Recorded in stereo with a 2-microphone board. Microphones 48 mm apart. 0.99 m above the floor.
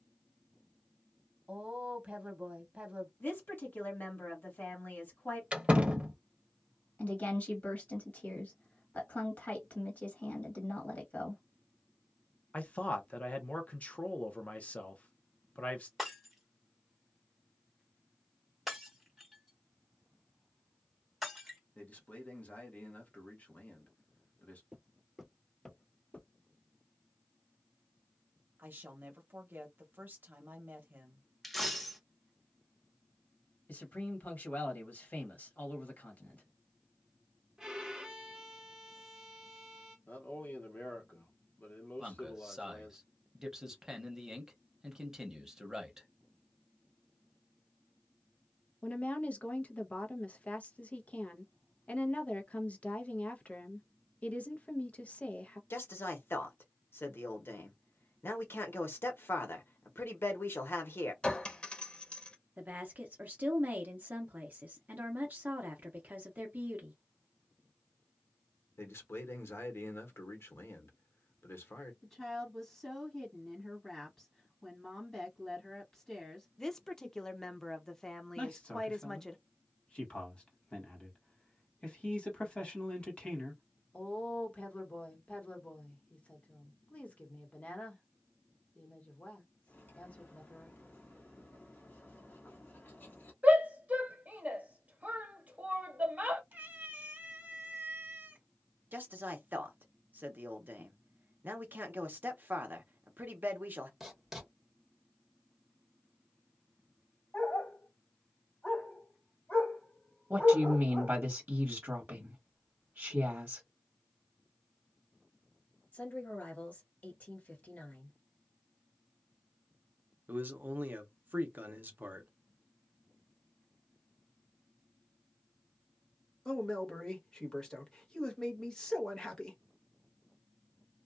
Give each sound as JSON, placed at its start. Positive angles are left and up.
{"t": 1.5, "sound": "a woman speaking", "side_deg": -25, "distance_m": 0.9}
{"t": 3.2, "sound": "a woman speaking", "side_deg": 50, "distance_m": 1.4}
{"t": 5.5, "sound": "a door slam", "side_deg": -25, "distance_m": 0.6}
{"t": 7.0, "sound": "a woman speaking", "side_deg": 35, "distance_m": 1.6}
{"t": 12.5, "sound": "a man speaking", "side_deg": 35, "distance_m": 0.6}
{"t": 16.0, "sound": "breaking glass", "side_deg": -5, "distance_m": 1.1}
{"t": 21.8, "sound": "a man speaking", "side_deg": 35, "distance_m": 1.1}
{"t": 24.7, "sound": "footsteps", "side_deg": -20, "distance_m": 1.0}
{"t": 28.6, "sound": "a woman speaking", "side_deg": -45, "distance_m": 1.0}
{"t": 31.4, "sound": "a dropped coin", "side_deg": 0, "distance_m": 0.5}
{"t": 33.7, "sound": "a man speaking", "side_deg": 40, "distance_m": 1.5}
{"t": 37.6, "sound": "a violin", "side_deg": -15, "distance_m": 1.0}
{"t": 40.1, "sound": "a man speaking", "side_deg": 40, "distance_m": 1.1}
{"t": 42.0, "sound": "a man speaking", "side_deg": -10, "distance_m": 0.9}
{"t": 48.8, "sound": "a woman speaking", "side_deg": 30, "distance_m": 0.6}
{"t": 55.7, "sound": "a man speaking", "side_deg": 55, "distance_m": 0.9}
{"t": 61.2, "sound": "a clink", "side_deg": 20, "distance_m": 0.6}
{"t": 62.6, "sound": "a woman speaking", "side_deg": -35, "distance_m": 0.7}
{"t": 68.8, "sound": "a man speaking", "side_deg": 65, "distance_m": 0.9}
{"t": 72.0, "sound": "a woman speaking", "side_deg": 10, "distance_m": 1.4}
{"t": 76.6, "sound": "a woman speaking", "side_deg": 15, "distance_m": 0.5}
{"t": 78.4, "sound": "a man speaking", "side_deg": 25, "distance_m": 1.4}
{"t": 83.9, "sound": "a woman speaking", "side_deg": 30, "distance_m": 1.1}
{"t": 89.7, "sound": "cutlery clinking", "side_deg": 45, "distance_m": 1.0}
{"t": 93.4, "sound": "a shout", "side_deg": -35, "distance_m": 1.2}
{"t": 96.5, "sound": "a cat meowing", "side_deg": -45, "distance_m": 1.1}
{"t": 98.9, "sound": "a man speaking", "side_deg": -45, "distance_m": 0.8}
{"t": 104.0, "sound": "writing", "side_deg": -5, "distance_m": 1.2}
{"t": 107.3, "sound": "a dog barking", "side_deg": 40, "distance_m": 1.5}
{"t": 110.3, "sound": "a woman speaking", "side_deg": -35, "distance_m": 1.2}
{"t": 115.9, "sound": "a woman speaking", "side_deg": 35, "distance_m": 1.4}
{"t": 120.3, "sound": "a man speaking", "side_deg": -40, "distance_m": 0.7}
{"t": 126.5, "sound": "a man speaking", "side_deg": 15, "distance_m": 1.3}